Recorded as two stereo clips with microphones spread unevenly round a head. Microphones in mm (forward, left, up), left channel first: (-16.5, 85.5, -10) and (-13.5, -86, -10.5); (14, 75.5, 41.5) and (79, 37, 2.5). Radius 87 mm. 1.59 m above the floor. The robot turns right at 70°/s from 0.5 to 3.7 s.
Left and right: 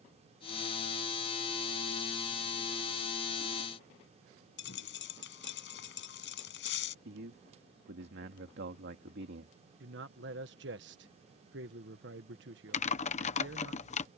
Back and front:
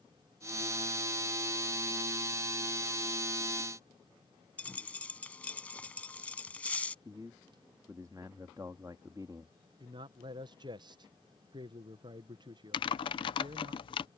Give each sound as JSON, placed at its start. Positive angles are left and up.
{"t": 4.6, "sound": "a dropped coin", "azimuth_deg": 95}
{"t": 7.0, "sound": "a man speaking", "azimuth_deg": -110}
{"t": 9.8, "sound": "a man speaking", "azimuth_deg": -60}
{"t": 12.7, "sound": "typing on a keyboard", "azimuth_deg": 140}